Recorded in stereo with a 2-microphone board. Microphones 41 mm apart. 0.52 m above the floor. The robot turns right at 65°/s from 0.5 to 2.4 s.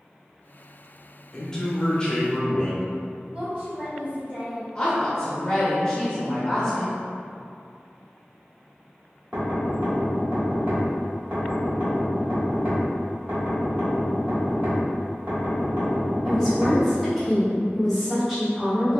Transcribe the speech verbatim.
Into her chamber went. Won't you let me sit down? I've got some bread and cheese in my basket. There was once a king who was such an honorable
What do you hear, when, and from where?
1.3 s a man speaking: 15° left (ahead or behind), 0.8 m; by 2.8 s 20° left (ahead or behind), 0.8 m
3.3 s a woman speaking: 35° right (ahead or behind), 1.7 m
4.8 s a woman speaking: 20° left (ahead or behind), 0.7 m
9.3 s knocking: 55° right (ahead or behind), 1.7 m
16.2 s a woman speaking: 5° right (ahead or behind), 1.3 m